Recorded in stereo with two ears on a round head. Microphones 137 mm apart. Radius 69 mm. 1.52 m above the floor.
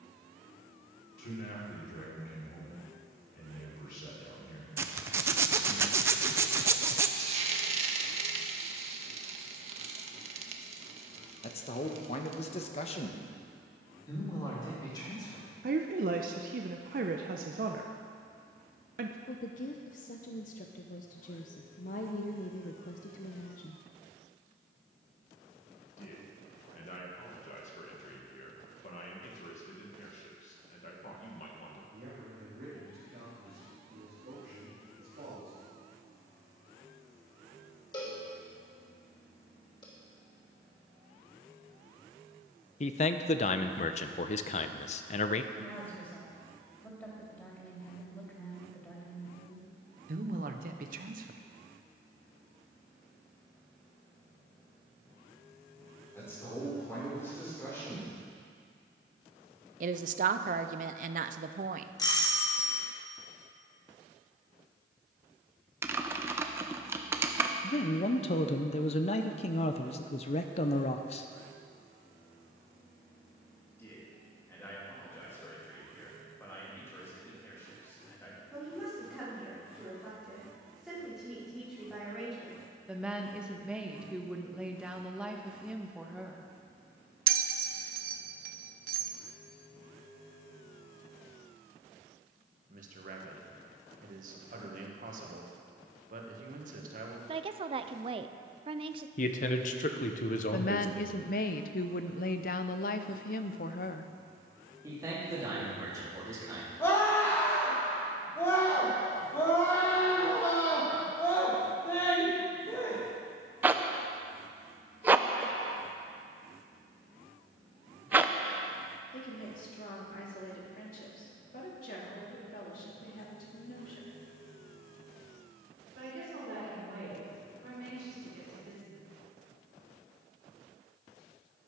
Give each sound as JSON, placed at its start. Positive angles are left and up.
{"t": 1.2, "sound": "a man speaking", "side_deg": 60, "distance_m": 3.5}
{"t": 4.8, "sound": "a zipper", "side_deg": -15, "distance_m": 0.6}
{"t": 7.2, "sound": "frying", "side_deg": -45, "distance_m": 1.2}
{"t": 11.4, "sound": "a man speaking", "side_deg": 40, "distance_m": 1.0}
{"t": 14.1, "sound": "a man speaking", "side_deg": 25, "distance_m": 3.5}
{"t": 15.6, "sound": "a woman speaking", "side_deg": -60, "distance_m": 0.7}
{"t": 19.3, "sound": "a woman speaking", "side_deg": 55, "distance_m": 0.7}
{"t": 26.0, "sound": "a man speaking", "side_deg": 50, "distance_m": 1.9}
{"t": 31.9, "sound": "a man speaking", "side_deg": -65, "distance_m": 3.0}
{"t": 37.9, "sound": "a cowbell", "side_deg": 30, "distance_m": 3.0}
{"t": 42.8, "sound": "a man speaking", "side_deg": 45, "distance_m": 0.6}
{"t": 45.5, "sound": "a woman speaking", "side_deg": 10, "distance_m": 3.0}
{"t": 50.1, "sound": "a man speaking", "side_deg": -55, "distance_m": 1.1}
{"t": 56.1, "sound": "a man speaking", "side_deg": 15, "distance_m": 5.5}
{"t": 59.8, "sound": "a woman speaking", "side_deg": -55, "distance_m": 0.6}
{"t": 62.0, "sound": "a doorbell", "side_deg": 25, "distance_m": 1.9}
{"t": 65.8, "sound": "typing on a keyboard", "side_deg": -15, "distance_m": 0.7}
{"t": 67.6, "sound": "a man speaking", "side_deg": 40, "distance_m": 0.6}
{"t": 73.8, "sound": "a man speaking", "side_deg": 15, "distance_m": 3.5}
{"t": 78.5, "sound": "a woman speaking", "side_deg": -5, "distance_m": 4.5}
{"t": 82.9, "sound": "a woman speaking", "side_deg": -5, "distance_m": 1.3}
{"t": 87.3, "sound": "a bell", "side_deg": -65, "distance_m": 0.7}
{"t": 92.7, "sound": "a man speaking", "side_deg": -55, "distance_m": 1.9}
{"t": 97.3, "sound": "a woman speaking", "side_deg": -35, "distance_m": 0.6}
{"t": 99.2, "sound": "a man speaking", "side_deg": 50, "distance_m": 0.9}
{"t": 100.5, "sound": "a woman speaking", "side_deg": 60, "distance_m": 0.7}
{"t": 104.8, "sound": "a man speaking", "side_deg": -20, "distance_m": 3.5}
{"t": 106.8, "sound": "a scream", "side_deg": 15, "distance_m": 2.5}
{"t": 113.6, "sound": "a zipper", "side_deg": -10, "distance_m": 0.6}
{"t": 119.1, "sound": "a woman speaking", "side_deg": 55, "distance_m": 2.5}
{"t": 126.0, "sound": "a woman speaking", "side_deg": -80, "distance_m": 5.0}